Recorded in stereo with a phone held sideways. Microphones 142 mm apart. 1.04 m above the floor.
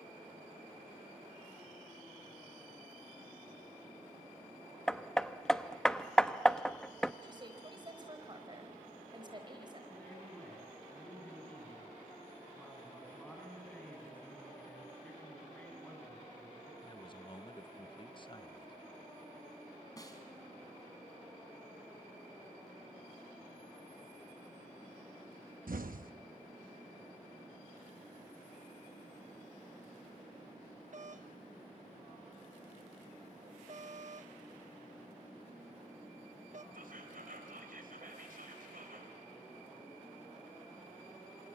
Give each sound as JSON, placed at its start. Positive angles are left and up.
{"t": 4.9, "sound": "hammering", "side_deg": 5, "distance_m": 0.7}
{"t": 7.2, "sound": "a woman speaking", "side_deg": -30, "distance_m": 4.5}
{"t": 9.9, "sound": "a man speaking", "side_deg": 10, "distance_m": 7.5}
{"t": 16.8, "sound": "a man speaking", "side_deg": 35, "distance_m": 0.9}
{"t": 20.0, "sound": "a snare drum", "side_deg": 25, "distance_m": 4.5}
{"t": 25.7, "sound": "an explosion", "side_deg": -75, "distance_m": 0.8}
{"t": 30.9, "sound": "a doorbell", "side_deg": -60, "distance_m": 1.1}
{"t": 36.7, "sound": "whispering", "side_deg": -80, "distance_m": 4.5}